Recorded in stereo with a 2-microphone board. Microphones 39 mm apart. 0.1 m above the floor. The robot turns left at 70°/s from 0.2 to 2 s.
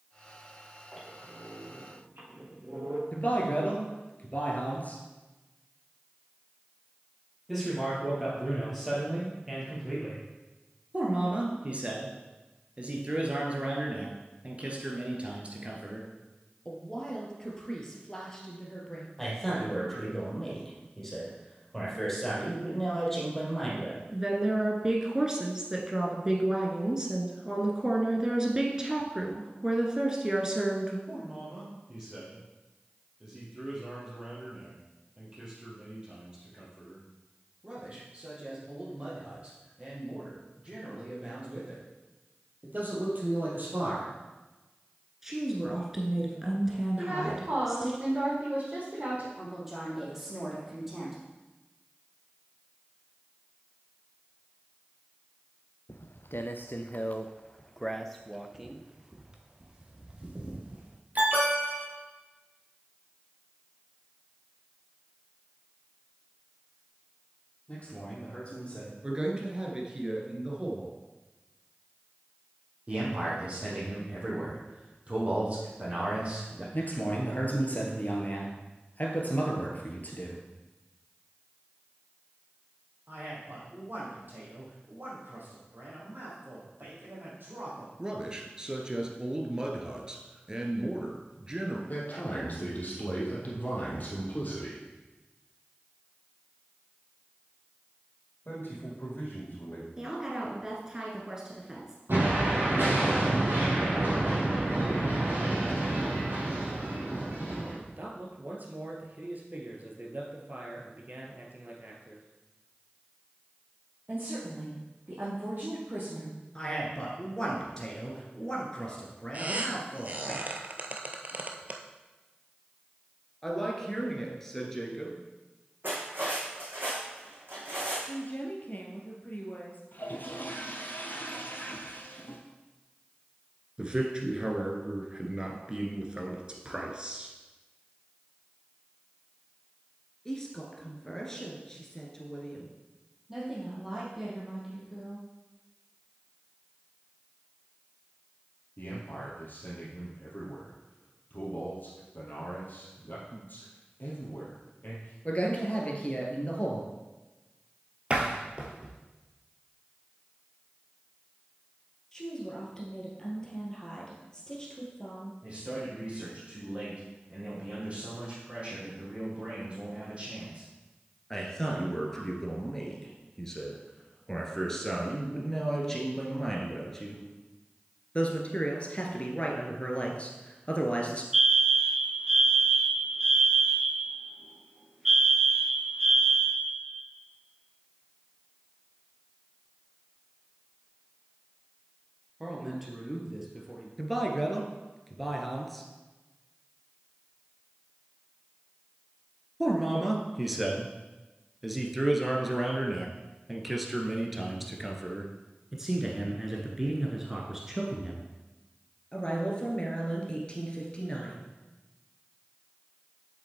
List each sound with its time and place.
0.9 s a squeak: 10° left (ahead or behind), 3.5 m; by 3.0 s 65° right (ahead or behind), 3.5 m
3.1 s a man speaking: 45° left (ahead or behind), 1.9 m
7.5 s a man speaking: 5° right (ahead or behind), 2.5 m
10.9 s a man speaking: 35° right (ahead or behind), 1.8 m
16.6 s a woman speaking: 15° left (ahead or behind), 2 m
19.2 s a man speaking: 10° left (ahead or behind), 3.5 m
24.1 s a woman speaking: 20° right (ahead or behind), 1.3 m
31.1 s a man speaking: 25° right (ahead or behind), 3.5 m
37.6 s a man speaking: 30° right (ahead or behind), 4 m
42.6 s a man speaking: 50° right (ahead or behind), 3 m
45.2 s a woman speaking: 10° right (ahead or behind), 1.2 m
47.0 s a woman speaking: 45° right (ahead or behind), 4.5 m
49.4 s a woman speaking: 10° right (ahead or behind), 4 m
55.9 s footsteps: 85° left, 0.9 m; by 61.0 s 30° right (ahead or behind), 2 m
61.1 s an alarm: 45° right (ahead or behind), 3 m
67.7 s a man speaking: 30° left (ahead or behind), 2.5 m
69.0 s a man speaking: 20° right (ahead or behind), 1.6 m
72.9 s a man speaking: 35° right (ahead or behind), 3.5 m
76.7 s a man speaking: 45° left (ahead or behind), 1.9 m
83.1 s a man speaking: 65° right (ahead or behind), 4 m
88.0 s a man speaking: 20° right (ahead or behind), 1.3 m
91.9 s a man speaking: 45° left (ahead or behind), 3 m
98.5 s a man speaking: 60° left (ahead or behind), 3.5 m
100.0 s a woman speaking: 15° right (ahead or behind), 1.3 m
102.1 s an explosion: 70° right (ahead or behind), 4.5 m
108.0 s a man speaking: 50° right (ahead or behind), 1.7 m
114.1 s a woman speaking: 60° right (ahead or behind), 3 m
116.5 s a man speaking: 20° left (ahead or behind), 1.7 m
119.3 s a squeak: 45° right (ahead or behind), 0.8 m
123.4 s a woman speaking: 10° left (ahead or behind), 1.8 m
125.8 s cutlery clinking: 60° right (ahead or behind), 4 m
128.1 s a woman speaking: 50° left (ahead or behind), 1.7 m
129.9 s a toilet flushing: 60° left (ahead or behind), 1.2 m
133.8 s a man speaking: 25° right (ahead or behind), 1.3 m
140.2 s a woman speaking: 15° left (ahead or behind), 1.7 m
143.3 s a woman speaking: 10° right (ahead or behind), 3 m
148.8 s a man speaking: 55° left (ahead or behind), 2.5 m
155.2 s a man speaking: 35° left (ahead or behind), 1.6 m
158.1 s a door slam: 30° right (ahead or behind), 1.7 m
162.1 s a woman speaking: 15° left (ahead or behind), 2.5 m
165.4 s a man speaking: 30° right (ahead or behind), 3.5 m
171.3 s a man speaking: 10° left (ahead or behind), 1.8 m
178.2 s a man speaking: 35° left (ahead or behind), 1.3 m
181.3 s a fire alarm: 10° right (ahead or behind), 2.5 m
192.4 s a man speaking: 5° right (ahead or behind), 2 m
194.0 s a man speaking: 5° left (ahead or behind), 1.3 m
199.6 s a man speaking: 5° right (ahead or behind), 1.3 m
205.7 s a man speaking: 10° right (ahead or behind), 1.1 m
209.1 s a woman speaking: 30° left (ahead or behind), 1.9 m